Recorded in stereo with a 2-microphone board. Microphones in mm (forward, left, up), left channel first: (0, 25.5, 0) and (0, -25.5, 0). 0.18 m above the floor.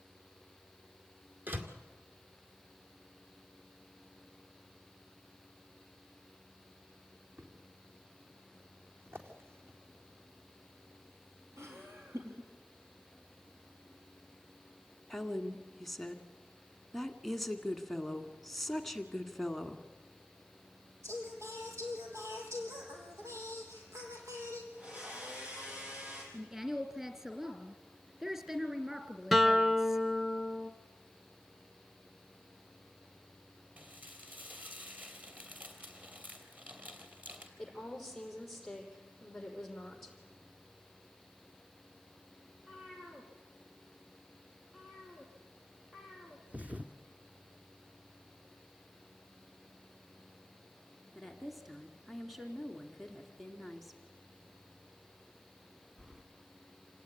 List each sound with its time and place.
1.5 s a door slam: 35° right (ahead or behind), 2 m
7.4 s a thud: 50° right (ahead or behind), 4 m
11.6 s laughter: 65° right (ahead or behind), 4 m
15.1 s a woman speaking: 5° left (ahead or behind), 1.7 m
21.0 s singing: 70° right (ahead or behind), 5 m
24.7 s a blender: 30° right (ahead or behind), 7 m
26.3 s a woman speaking: 10° right (ahead or behind), 3 m
29.3 s a guitar: centre (ahead or behind), 0.8 m
33.8 s dishes clattering: 30° right (ahead or behind), 3 m
37.6 s a woman speaking: 10° left (ahead or behind), 5.5 m
42.5 s a cat meowing: 20° right (ahead or behind), 8.5 m
46.5 s a thud: 30° right (ahead or behind), 1.2 m
51.1 s a woman speaking: centre (ahead or behind), 2.5 m
56.0 s keys jangling: 10° right (ahead or behind), 0.9 m